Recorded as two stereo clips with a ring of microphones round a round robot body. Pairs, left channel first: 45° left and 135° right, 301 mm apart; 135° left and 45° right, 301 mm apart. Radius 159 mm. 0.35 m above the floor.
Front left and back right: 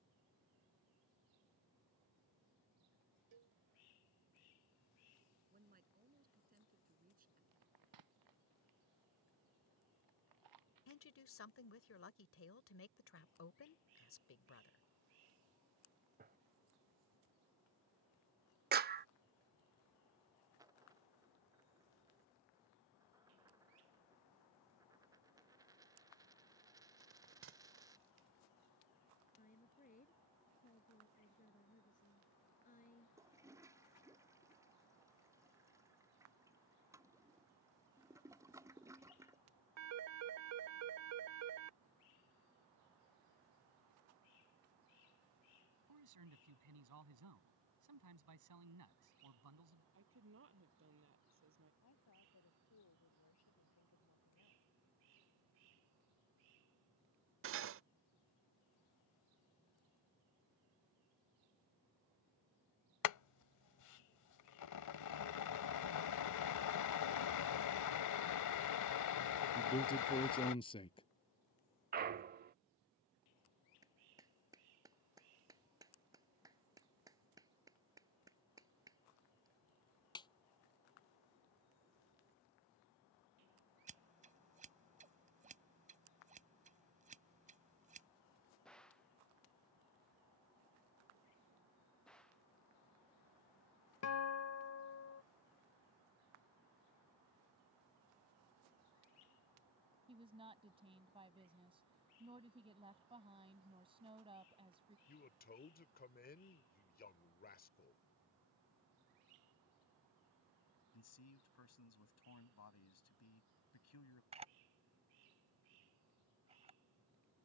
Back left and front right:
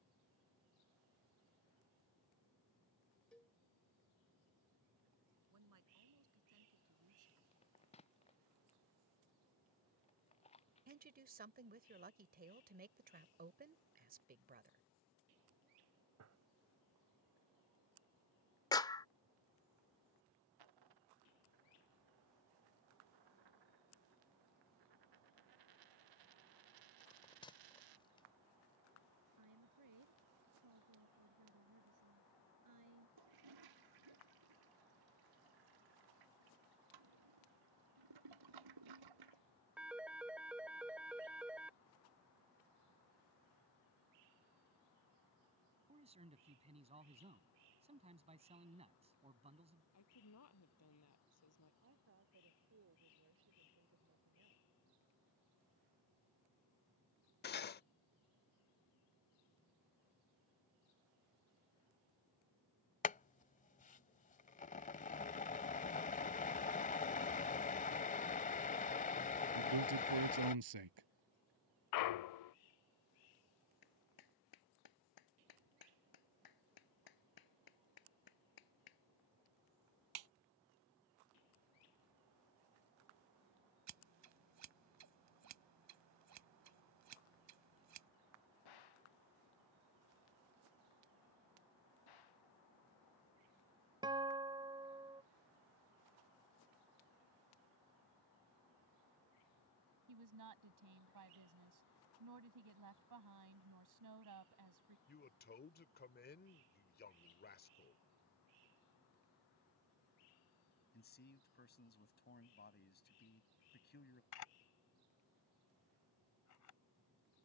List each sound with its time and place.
3.3 s a cowbell: 140° right
5.5 s a woman speaking: 70° right
7.5 s a bell: 155° right
10.9 s a woman speaking: 10° left
16.2 s a gunshot: 75° right
18.7 s a clap: 155° right
20.6 s a dropped coin: 55° right
27.0 s a bell: 155° right
29.4 s a woman speaking: 20° right
33.2 s a toilet flushing: 55° right
39.8 s a phone ringing: 130° right
45.9 s a man speaking: 115° right
49.9 s a woman speaking: 175° left
51.8 s a woman speaking: 5° left
57.4 s cutlery clinking: 175° right
63.0 s boiling: 70° left
69.5 s a man speaking: 30° right
71.9 s a clunk: 165° left
73.8 s a clap: 145° left
80.2 s a snare drum: 30° right
83.9 s scissors: 70° right
88.7 s a gunshot: 135° left
94.0 s a guitar: 30° left
100.1 s a woman speaking: 65° right
105.1 s a man speaking: 90° left
110.9 s a man speaking: 80° left
114.3 s a camera shutter: 155° left